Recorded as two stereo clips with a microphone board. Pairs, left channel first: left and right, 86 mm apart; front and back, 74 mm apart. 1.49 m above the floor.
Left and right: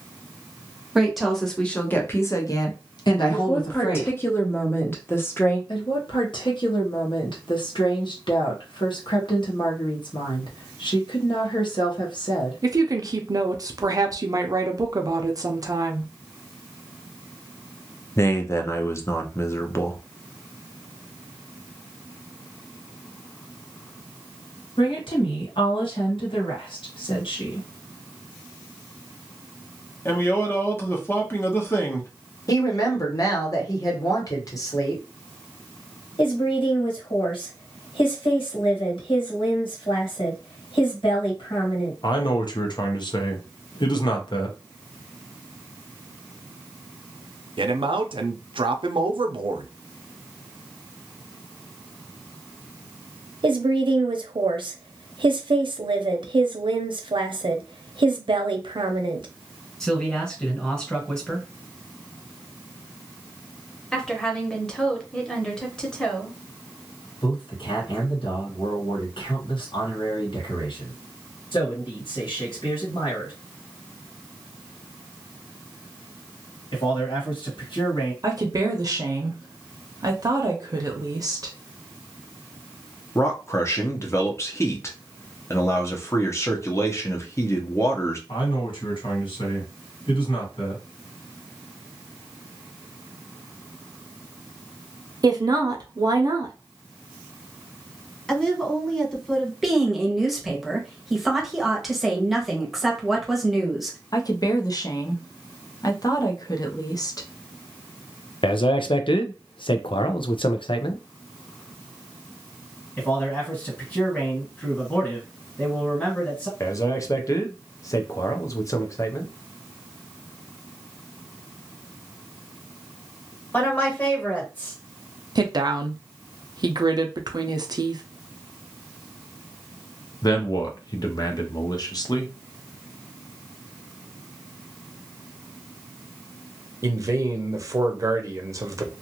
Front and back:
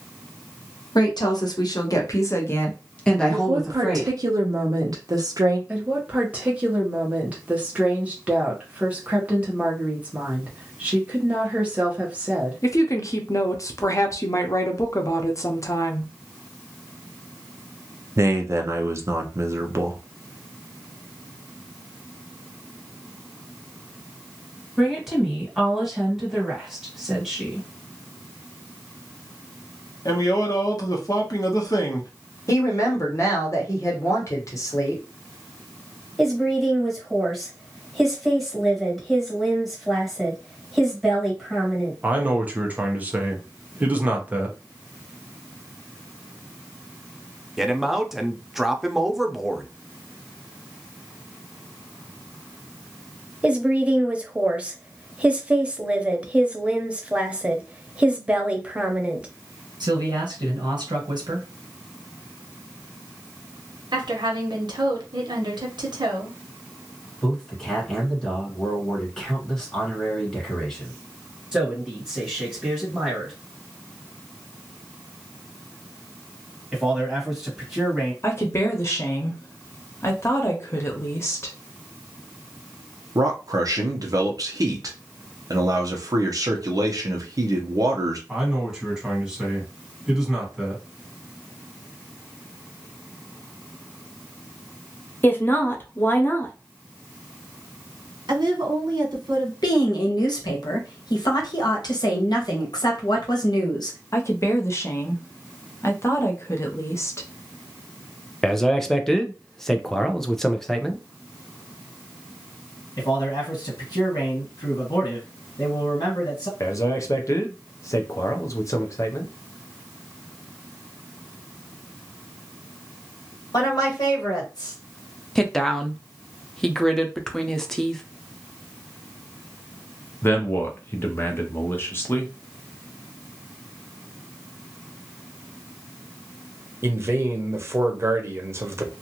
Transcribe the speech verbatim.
Right, tells us we shall get peace again, and I hold with afraid. At what particular moment the strange at what particular moment the strange doubt first crept into Marguerite's mind, she could not herself have said. If you can keep notes, perhaps you might write a book about it sometime. Nay, then I was not miserable. Bring it to me, I'll attend to the rest, said she. And we owe it all to the flopping of the thing. He remembered now that he had wanted to sleep. His breathing was hoarse, his face livid, his limbs flaccid, his belly prominent. I know what you were trying to say. It is not that. Get him out and drop him overboard. His breathing was hoarse, his face livid, his limbs flaccid, his belly prominent. Sylvie asked in an awestruck whisper. After having been towed, it undertook to tow. Both the cat and the dog were awarded countless honorary decorations. So indeed say Shakespeare's admirers. If all their efforts to procure rain... I could bear the shame. I thought I could at least. Rock crushing develops heat and allows a freer circulation of heated waters. I know what you were trying to say. It is not that. If not, why not? I live only at the foot of... Being a newspaper, he thought he ought to say nothing except what was news. I could bear the shame. I thought I could at least. As I expected, said Quarles with some excitement. If all their efforts to procure rain prove abortive, they will remember that some... As I expected, said Quarles with some excitement. One of my favorites. Get down. He gritted between his teeth. Then what? He demanded maliciously. In vain the four guardians of the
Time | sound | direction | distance
0.9 | a woman speaking | 5° right | 1.0 m
3.3 | a woman speaking | 150° left | 0.8 m
5.7 | a woman speaking | 110° left | 1.0 m
12.6 | a woman speaking | 45° right | 0.6 m
18.2 | a man speaking | 140° left | 0.6 m
24.8 | a woman speaking | 95° left | 1.6 m
30.1 | a man speaking | 30° left | 0.9 m
32.5 | a woman speaking | 45° left | 1.1 m
36.2 | a woman speaking | 90° left | 1.6 m
42.0 | a man speaking | 115° left | 0.7 m
47.6 | a man speaking | 95° right | 0.6 m
53.4 | a woman speaking | 105° right | 0.7 m
59.8 | a man speaking | 170° left | 1.4 m
63.9 | a woman speaking | 170° left | 1.0 m
67.2 | a man speaking | 85° left | 1.5 m
71.5 | a man speaking | 90° left | 1.6 m
76.7 | a man speaking | 95° left | 1.7 m
78.2 | a woman speaking | 50° right | 0.8 m
83.2 | a man speaking | 145° left | 0.8 m
88.3 | a man speaking | 95° left | 1.7 m
95.2 | a woman speaking | 60° right | 0.7 m
98.3 | a woman speaking | 170° left | 1.3 m
99.6 | a woman speaking | straight ahead | 1.0 m
104.1 | a woman speaking | 50° left | 0.7 m
108.4 | a man speaking | 85° left | 0.5 m
113.0 | a man speaking | 15° left | 1.5 m
116.6 | a man speaking | 40° left | 0.7 m
123.5 | a woman speaking | 20° left | 1.3 m
125.3 | a woman speaking | 80° right | 0.5 m
130.2 | a man speaking | 55° left | 0.7 m
136.8 | a man speaking | 130° right | 0.7 m